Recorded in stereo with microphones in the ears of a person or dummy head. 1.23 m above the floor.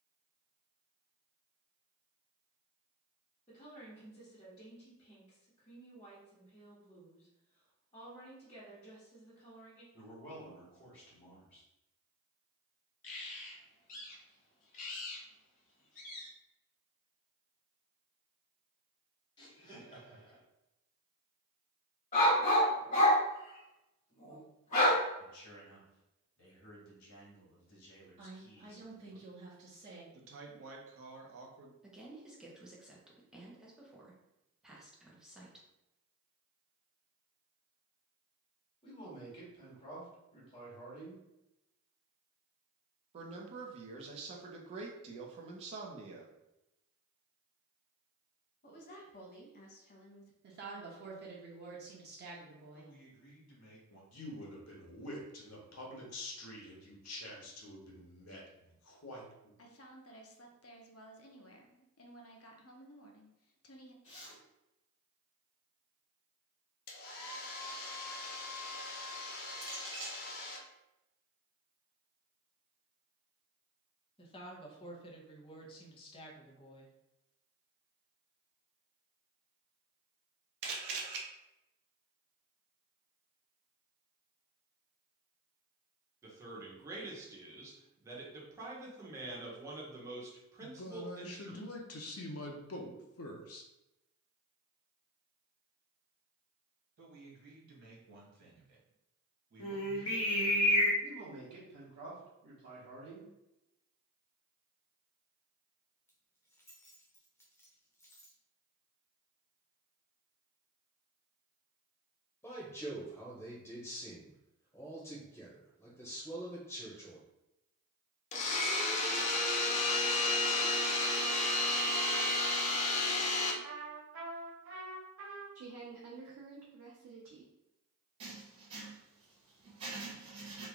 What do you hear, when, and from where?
3.5 s a woman speaking: 25° left (ahead or behind), 1.3 m
9.9 s a man speaking: 25° left (ahead or behind), 1.4 m
13.0 s a bird: 40° left (ahead or behind), 0.8 m
19.4 s laughter: 25° left (ahead or behind), 1.7 m
22.1 s a dog barking: 40° left (ahead or behind), 1.6 m
25.2 s a man speaking: 80° left, 1.4 m
28.2 s a woman speaking: 35° right (ahead or behind), 1.0 m
30.1 s a man speaking: 65° right (ahead or behind), 0.8 m
31.8 s a woman speaking: centre (ahead or behind), 0.8 m
38.8 s a man speaking: 30° left (ahead or behind), 1.6 m
43.1 s a man speaking: 35° right (ahead or behind), 0.8 m
48.6 s a woman speaking: 50° left (ahead or behind), 0.9 m
50.4 s a woman speaking: 50° right (ahead or behind), 0.9 m
52.7 s a man speaking: 75° left (ahead or behind), 1.3 m
54.1 s a man speaking: 80° left, 1.0 m
59.6 s a woman speaking: 70° left (ahead or behind), 0.7 m
64.0 s a zipper: 30° left (ahead or behind), 1.8 m
66.9 s a hair dryer: 45° left (ahead or behind), 0.8 m
69.6 s a clink: 30° right (ahead or behind), 1.3 m
74.2 s a woman speaking: 25° left (ahead or behind), 0.8 m
80.6 s a camera shutter: 60° right (ahead or behind), 0.9 m
86.2 s a man speaking: 15° right (ahead or behind), 1.1 m
90.6 s a man speaking: 70° left (ahead or behind), 0.7 m
97.0 s a man speaking: 55° right (ahead or behind), 1.7 m
99.6 s singing: 75° left (ahead or behind), 1.1 m
101.0 s a man speaking: 50° right (ahead or behind), 1.2 m
106.1 s keys jangling: 15° left (ahead or behind), 0.5 m
112.4 s a man speaking: 10° left (ahead or behind), 0.8 m
118.3 s a blender: 40° left (ahead or behind), 0.7 m
123.6 s a trumpet: 75° right (ahead or behind), 1.4 m
125.5 s a woman speaking: 75° right (ahead or behind), 0.9 m
128.2 s writing: 35° right (ahead or behind), 1.3 m